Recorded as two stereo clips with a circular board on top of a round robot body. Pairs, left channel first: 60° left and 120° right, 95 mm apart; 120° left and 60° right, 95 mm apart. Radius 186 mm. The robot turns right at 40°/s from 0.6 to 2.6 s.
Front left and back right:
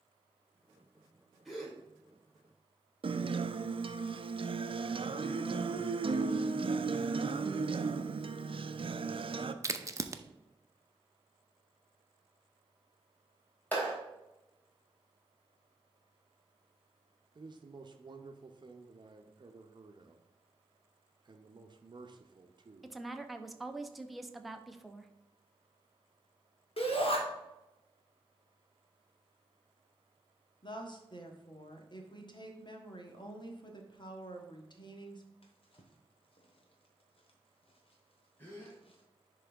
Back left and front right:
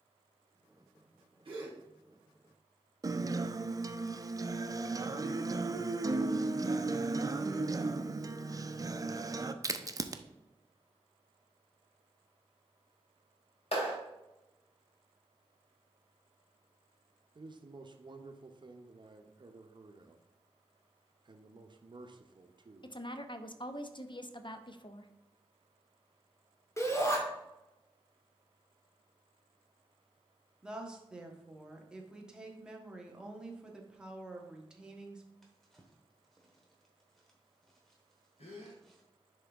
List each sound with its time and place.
1.4 s a gasp: 30° right, 2.5 m; by 1.8 s 20° right, 2.5 m
3.0 s a guitar: 110° right, 0.6 m
9.6 s a crack: 85° right, 0.9 m
13.7 s a clap: 130° left, 3.5 m
17.4 s a man speaking: 90° right, 0.9 m
22.8 s a woman speaking: 150° left, 0.9 m
26.8 s a shout: 60° left, 2.5 m
30.6 s a woman speaking: 20° left, 1.4 m
35.4 s a drawer: 35° left, 1.1 m
38.4 s a gasp: 130° left, 2.5 m